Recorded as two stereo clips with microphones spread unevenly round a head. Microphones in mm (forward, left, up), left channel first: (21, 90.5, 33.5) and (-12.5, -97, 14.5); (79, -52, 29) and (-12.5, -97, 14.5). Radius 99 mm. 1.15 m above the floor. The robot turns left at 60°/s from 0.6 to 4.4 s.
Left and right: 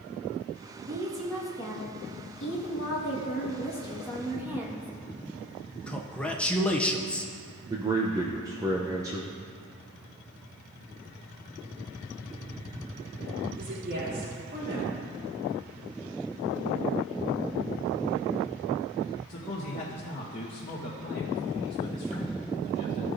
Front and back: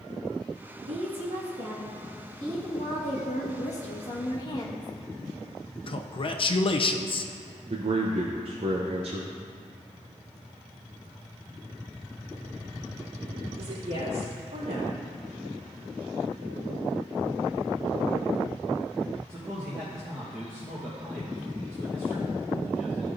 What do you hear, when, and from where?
0.8 s a woman speaking: 165° right, 1.5 m; by 4.9 s 20° right, 1.5 m
5.9 s a man speaking: 10° right, 0.6 m
7.7 s a man speaking: 170° right, 0.6 m
13.6 s a woman speaking: 140° right, 3 m
19.3 s a man speaking: 130° left, 1.2 m